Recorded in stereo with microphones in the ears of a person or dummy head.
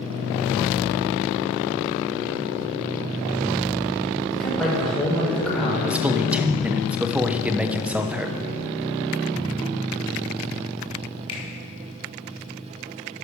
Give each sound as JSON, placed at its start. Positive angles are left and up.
{"t": 4.3, "sound": "a man speaking", "side_deg": 5, "distance_m": 6.5}
{"t": 5.8, "sound": "a man speaking", "side_deg": -10, "distance_m": 1.2}
{"t": 11.3, "sound": "a finger snap", "side_deg": 35, "distance_m": 3.5}